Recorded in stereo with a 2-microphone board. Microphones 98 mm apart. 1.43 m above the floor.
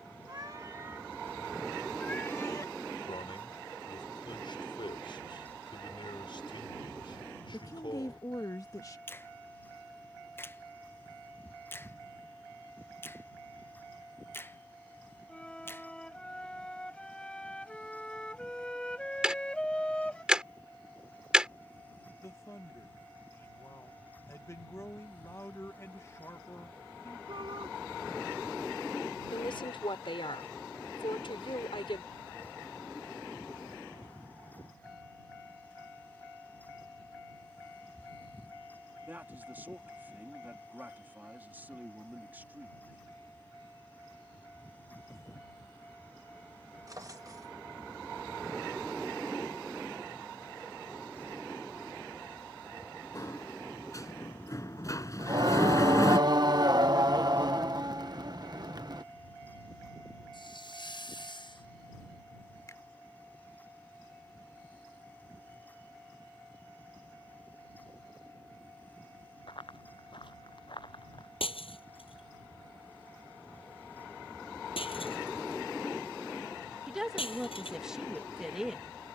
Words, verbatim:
The king gave orders that she... The thunder, well, had been growing louder and sharper. Listen to what they are. For to you I give... That is the sort of thing that gratifies a silly woman extremely. Doesn't look as if she would fit in.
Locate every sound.
0.3 s a cat meowing: 45° right (ahead or behind); by 2.8 s 40° left (ahead or behind)
3.0 s a man speaking: 65° left (ahead or behind)
7.5 s a woman speaking: 40° left (ahead or behind)
9.1 s a finger snap: 25° left (ahead or behind)
15.3 s a flute: 10° left (ahead or behind)
19.2 s ticking: 10° right (ahead or behind)
22.2 s a man speaking: 35° left (ahead or behind)
27.3 s a shout: 65° right (ahead or behind)
29.3 s a woman speaking: 70° left (ahead or behind)
39.1 s a man speaking: 20° right (ahead or behind)
45.0 s a thud: 30° left (ahead or behind)
46.9 s a drawer: 40° right (ahead or behind)
53.1 s a sliding door: 40° left (ahead or behind)
55.2 s singing: 50° right (ahead or behind)
60.3 s a hiss: 60° left (ahead or behind)
62.7 s a finger snap: 35° left (ahead or behind)
69.5 s running footsteps: 65° left (ahead or behind); by 71.3 s 60° left (ahead or behind)
71.4 s breaking glass: 80° left
76.9 s a woman speaking: 10° right (ahead or behind)